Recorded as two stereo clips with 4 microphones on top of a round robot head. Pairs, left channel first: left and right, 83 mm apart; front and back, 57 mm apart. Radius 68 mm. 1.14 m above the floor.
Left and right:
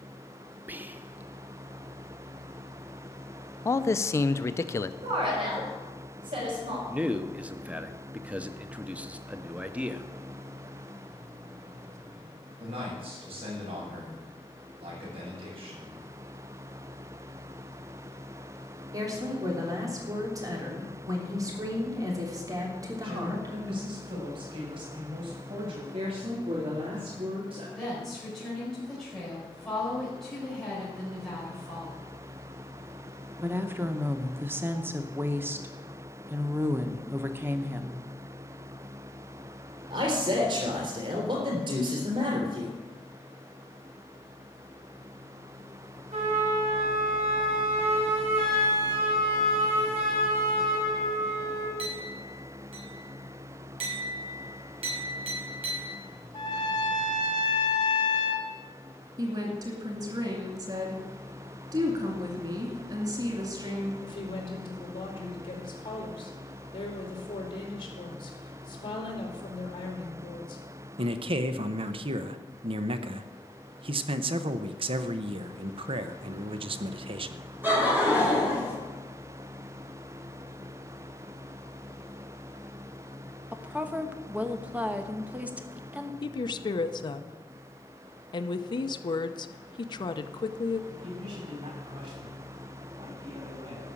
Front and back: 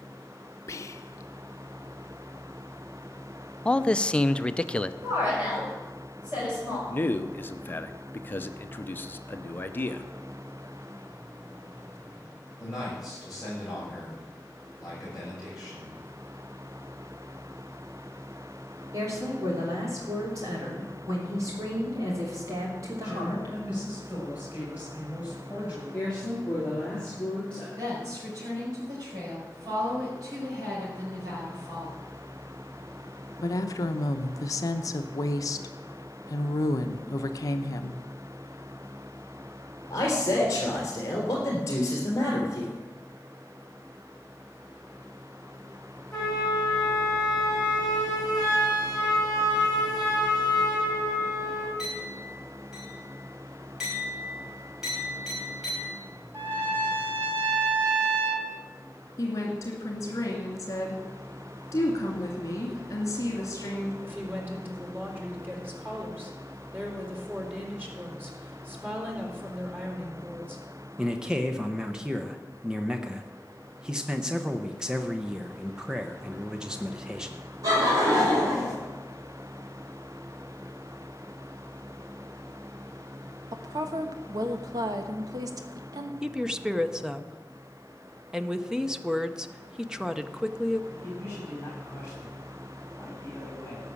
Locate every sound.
0.7 s whispering: 25° right, 0.6 m
3.6 s a man speaking: 60° left, 0.6 m
5.0 s a woman speaking: 110° right, 6 m
6.9 s a man speaking: 25° right, 0.8 m
12.6 s a man speaking: 95° right, 6.5 m
18.9 s a woman speaking: 140° right, 3 m
23.0 s a woman speaking: 110° right, 6 m
25.9 s a woman speaking: 75° right, 3 m
27.8 s a woman speaking: 175° left, 4.5 m
33.4 s a woman speaking: 25° right, 0.9 m
39.9 s a man speaking: 50° right, 3.5 m
46.1 s a flute: 90° right, 5 m
51.8 s a clink: 95° right, 6 m
56.3 s a trumpet: 125° left, 2.5 m
59.2 s a woman speaking: 45° right, 2.5 m
64.0 s a woman speaking: 120° left, 4 m
71.0 s a man speaking: 100° right, 0.8 m
77.6 s laughter: 160° right, 4 m
83.5 s a woman speaking: 165° right, 1.2 m
86.2 s a woman speaking: 100° left, 0.8 m
90.9 s a man speaking: 65° right, 4.5 m